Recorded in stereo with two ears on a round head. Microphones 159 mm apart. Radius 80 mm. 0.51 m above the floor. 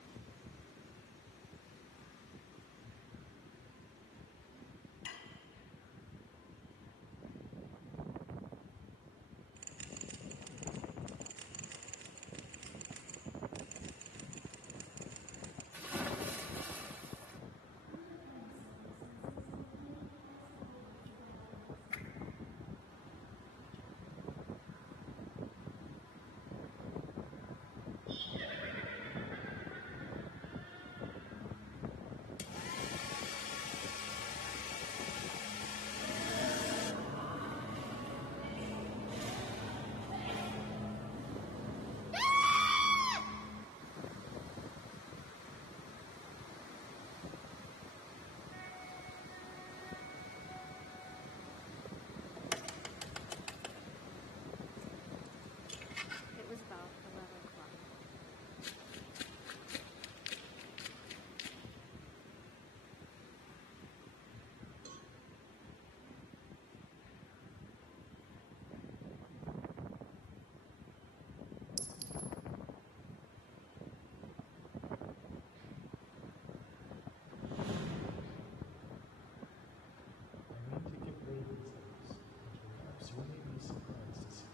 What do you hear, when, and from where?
5.0 s dishes clattering: 75° left (ahead or behind), 3 m
9.6 s a bell: 65° right (ahead or behind), 3 m
15.7 s a splash: 10° right (ahead or behind), 1.5 m
17.9 s a woman speaking: 65° right (ahead or behind), 5 m
21.9 s a whoosh: 30° left (ahead or behind), 1.5 m
28.1 s laughter: 70° right (ahead or behind), 9 m
32.4 s a hair dryer: 50° left (ahead or behind), 1.5 m
35.9 s a sneeze: 40° right (ahead or behind), 3.5 m
42.1 s a scream: 5° right (ahead or behind), 1.4 m
48.5 s a flute: 55° right (ahead or behind), 1.2 m
52.4 s a crack: 5° right (ahead or behind), 1.3 m
56.4 s a woman speaking: 10° left (ahead or behind), 0.8 m
58.6 s crumpling: 85° left, 1.9 m
64.8 s a cowbell: 50° right (ahead or behind), 1.2 m
71.8 s a clink: 45° right (ahead or behind), 1.6 m
77.3 s a whoosh: 85° right, 3.5 m
80.5 s a man speaking: 40° left (ahead or behind), 1.8 m